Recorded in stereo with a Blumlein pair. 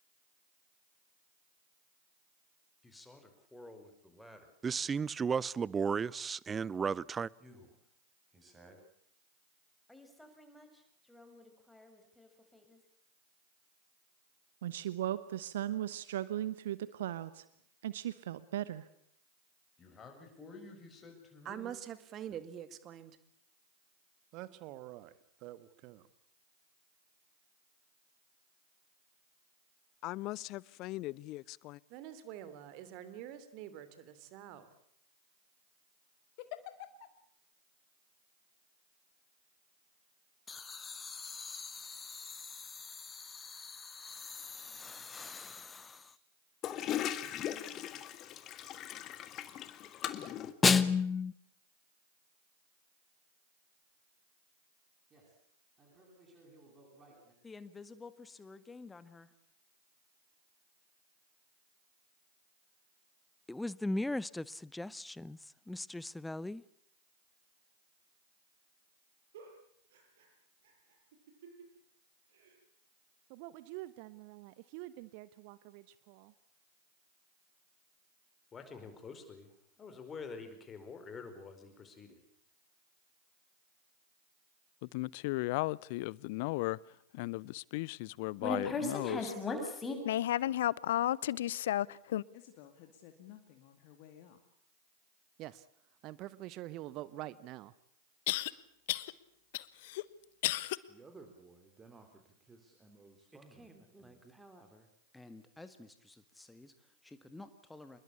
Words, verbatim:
He sought a quarrel with the latter. This seems to us laborious and rather tiring. You, he said. Are you suffering much? Jerome would inquire with pitiful faintness. When she woke, the sun was struggling through the clouds, and she felt better. You have before you, he said to her. I must have fainted, he exclaimed. That's all right. That will count. I must have fainted, he exclaimed. Venezuela is our nearest neighbor to the south. Yes, I'm perfectly sure he will vote right. The invisible pursuer gained on her. It was the merest of suggestions, Mister Savelli. But what would you have done, Morella, if you had been dared to walk a ridgepole? Watching him closely, I was aware that he became more irritable as he proceeded. With the materiality of the knower and of the species whereby when a person it knows, has once seen, may heaven help all to do so whom Isabel had said nothing on her way out. Yes, I'm perfectly sure he will vote right now. The other boy then offered to kiss Emo's It came at length, however, and as mistress of the seas, she could not tolerate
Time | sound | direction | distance
2.8 | a man speaking | 10° left | 4.5 m
4.6 | a man speaking | 15° right | 0.6 m
7.4 | a man speaking | 15° right | 8 m
9.9 | a woman speaking | 5° left | 5.5 m
14.6 | a woman speaking | 60° right | 1.0 m
19.8 | a man speaking | 20° left | 6 m
21.4 | a woman speaking | 30° right | 2 m
24.3 | a man speaking | 40° right | 1.7 m
30.0 | a woman speaking | 40° left | 0.6 m
31.9 | a woman speaking | 40° right | 3 m
36.4 | a giggle | 45° left | 2.0 m
40.5 | laughter | 15° left | 0.5 m
46.6 | a toilet flushing | 35° left | 1.7 m
50.6 | a snare drum | 15° left | 1.1 m
55.1 | a man speaking | 20° right | 10 m
57.4 | a woman speaking | 15° left | 1.8 m
63.5 | a woman speaking | 5° left | 0.7 m
69.3 | a giggle | 55° right | 6.5 m
73.3 | a woman speaking | 45° right | 0.9 m
78.5 | a man speaking | 20° left | 5 m
84.8 | a man speaking | 50° left | 0.6 m
88.4 | a woman speaking | 20° left | 7 m
90.0 | a woman speaking | 60° left | 0.6 m
92.3 | a woman speaking | 45° left | 2.5 m
95.4 | a man speaking | 35° right | 1.0 m
98.3 | a cough | 50° left | 1.3 m
100.9 | a man speaking | 15° right | 4 m
103.3 | a woman speaking | 5° right | 3.5 m
105.1 | a man speaking | 10° left | 1.7 m